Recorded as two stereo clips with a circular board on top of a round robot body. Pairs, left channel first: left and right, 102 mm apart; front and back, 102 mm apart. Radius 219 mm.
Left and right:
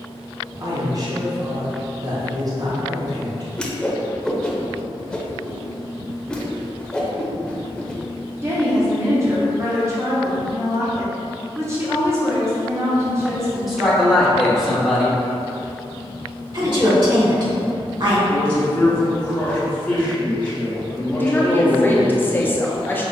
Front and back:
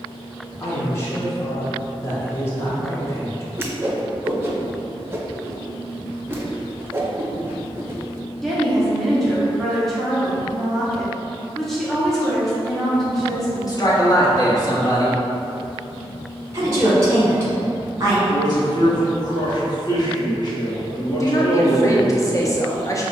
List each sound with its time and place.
0.6 s a man speaking: 55° right, 1.1 m
3.6 s a whoosh: 160° left, 0.9 m
8.4 s a woman speaking: 85° right, 1.1 m
13.7 s a man speaking: 5° right, 1.5 m
16.5 s a woman speaking: 125° right, 1.7 m
18.3 s a man speaking: 15° left, 2.0 m
21.2 s a woman speaking: 30° left, 0.9 m